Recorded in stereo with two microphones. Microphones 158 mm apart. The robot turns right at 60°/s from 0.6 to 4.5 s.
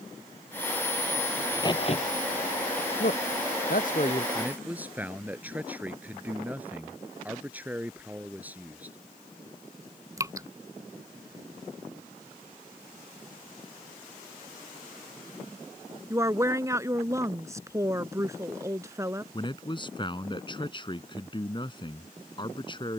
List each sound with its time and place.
1.4 s a crack: 10° left (ahead or behind); by 2.9 s 70° left (ahead or behind)
3.0 s a man speaking: 70° left (ahead or behind); by 4.2 s 35° left (ahead or behind)
4.3 s a man speaking: centre (ahead or behind); by 9.0 s 10° right (ahead or behind)
10.2 s dripping: 20° right (ahead or behind)
16.1 s a woman speaking: 20° right (ahead or behind)
19.3 s a man speaking: 30° left (ahead or behind)